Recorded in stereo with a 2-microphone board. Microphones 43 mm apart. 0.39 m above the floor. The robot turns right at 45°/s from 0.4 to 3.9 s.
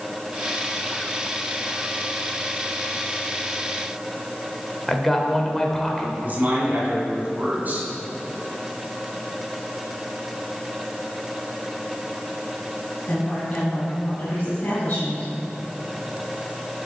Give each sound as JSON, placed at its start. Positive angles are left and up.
{"t": 4.9, "sound": "a man speaking", "side_deg": 10, "distance_m": 1.2}
{"t": 6.2, "sound": "a man speaking", "side_deg": -45, "distance_m": 3.0}
{"t": 13.1, "sound": "a woman speaking", "side_deg": 35, "distance_m": 2.5}